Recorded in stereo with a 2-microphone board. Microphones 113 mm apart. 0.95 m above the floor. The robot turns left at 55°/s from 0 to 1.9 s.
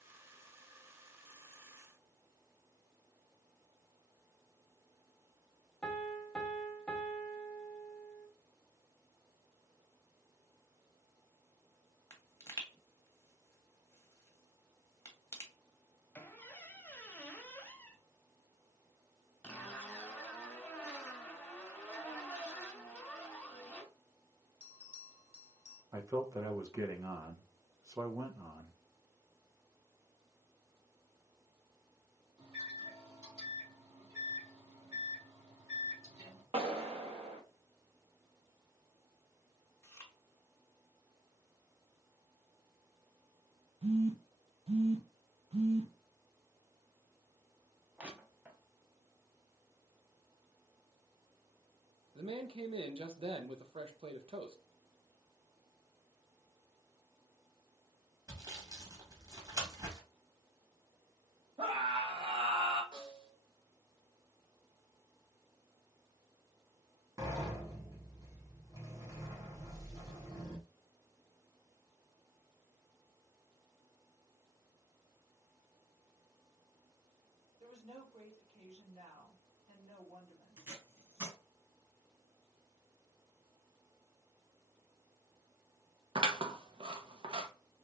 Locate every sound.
5.8 s a piano: 10° left (ahead or behind), 0.7 m
12.1 s a pop: 20° left (ahead or behind), 1.0 m
16.1 s a squeak: 15° left (ahead or behind), 0.5 m
19.4 s a zipper: 15° left (ahead or behind), 1.2 m
24.6 s a bell: 65° left (ahead or behind), 0.8 m
25.9 s a man speaking: 30° right (ahead or behind), 0.7 m
32.4 s a microwave: 30° right (ahead or behind), 2 m
36.5 s a clap: 60° right (ahead or behind), 1.2 m
39.8 s chewing: 25° left (ahead or behind), 0.9 m
43.8 s a phone buzzing: 65° right (ahead or behind), 0.6 m
48.0 s crushing: 10° right (ahead or behind), 0.7 m
52.1 s a man speaking: 55° right (ahead or behind), 0.7 m
58.3 s sawing: 35° right (ahead or behind), 1.3 m
61.6 s a scream: 50° right (ahead or behind), 1.5 m
62.9 s a snare drum: 50° right (ahead or behind), 1.1 m
67.2 s a sliding door: 30° right (ahead or behind), 1.3 m
77.6 s a woman speaking: 75° right (ahead or behind), 1.9 m
80.6 s tape being pulled: 20° right (ahead or behind), 2.5 m
86.2 s scissors: 50° right (ahead or behind), 0.7 m